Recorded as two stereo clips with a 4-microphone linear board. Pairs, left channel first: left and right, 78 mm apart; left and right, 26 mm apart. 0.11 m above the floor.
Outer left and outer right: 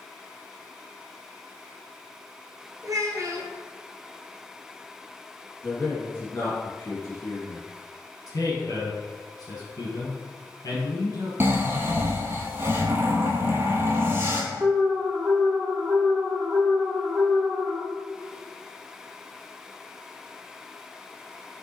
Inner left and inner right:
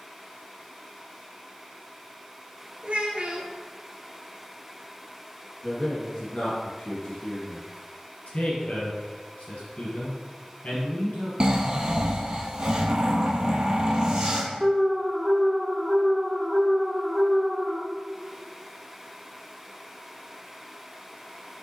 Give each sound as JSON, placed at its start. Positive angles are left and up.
{"t": 2.8, "sound": "a child speaking", "side_deg": -50, "distance_m": 1.2}
{"t": 5.6, "sound": "a man speaking", "side_deg": 30, "distance_m": 1.6}
{"t": 8.3, "sound": "a man speaking", "side_deg": 60, "distance_m": 1.9}
{"t": 11.4, "sound": "snoring", "side_deg": -30, "distance_m": 0.9}
{"t": 14.6, "sound": "an alarm", "side_deg": -40, "distance_m": 1.3}